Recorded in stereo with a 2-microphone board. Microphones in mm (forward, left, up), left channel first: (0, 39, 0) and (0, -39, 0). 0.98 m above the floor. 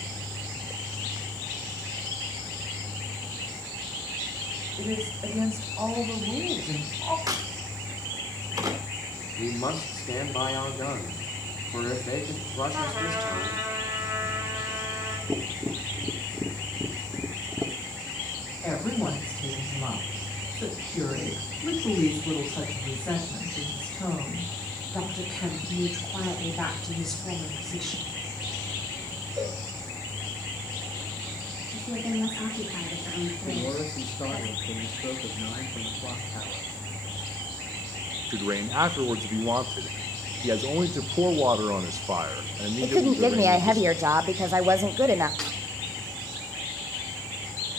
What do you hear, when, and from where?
4.8 s a woman speaking: 50° right (ahead or behind), 2.5 m; by 7.2 s centre (ahead or behind), 2.5 m
7.3 s a crack: 50° right (ahead or behind), 2 m
9.4 s a man speaking: 55° left (ahead or behind), 2.5 m
12.7 s a trumpet: 35° right (ahead or behind), 2.5 m
15.3 s tapping: 15° right (ahead or behind), 1.1 m
18.6 s a woman speaking: 15° left (ahead or behind), 6 m
24.9 s a woman speaking: 5° left (ahead or behind), 5.5 m
29.4 s a cowbell: 45° right (ahead or behind), 3.5 m
31.7 s a woman speaking: 15° left (ahead or behind), 6 m
33.5 s a man speaking: 55° left (ahead or behind), 1.3 m
38.3 s a man speaking: 45° right (ahead or behind), 0.8 m
42.8 s a woman speaking: 40° right (ahead or behind), 0.7 m
45.4 s a snare drum: 10° left (ahead or behind), 6 m